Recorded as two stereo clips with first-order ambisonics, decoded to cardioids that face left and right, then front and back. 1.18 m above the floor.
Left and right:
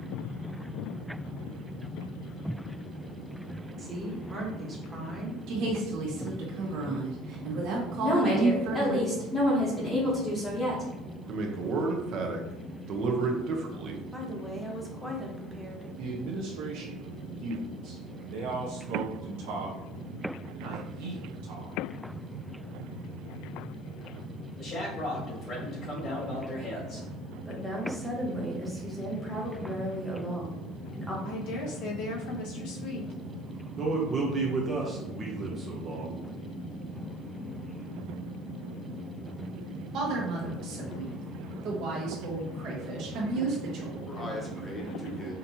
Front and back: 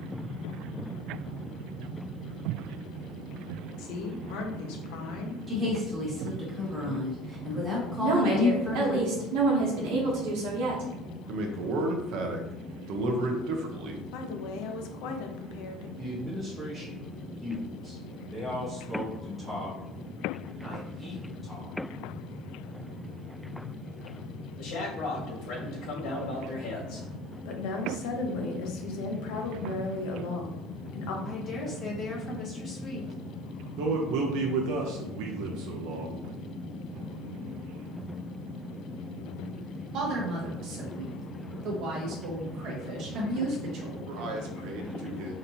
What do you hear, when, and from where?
3.8 s a woman speaking: 15° right, 1.1 m
5.5 s a woman speaking: 110° right, 1.8 m
8.0 s a woman speaking: 165° left, 0.9 m
11.3 s a man speaking: 140° right, 0.8 m
14.1 s a woman speaking: 5° right, 0.7 m
16.0 s a man speaking: 105° right, 0.8 m
18.3 s a man speaking: 90° right, 0.8 m
24.6 s a man speaking: 35° left, 2 m
27.4 s a woman speaking: straight ahead, 1.0 m
31.2 s a woman speaking: 70° left, 1.3 m
33.8 s a man speaking: 160° right, 0.6 m
39.9 s a woman speaking: 135° right, 1.2 m
44.1 s a man speaking: 165° left, 0.9 m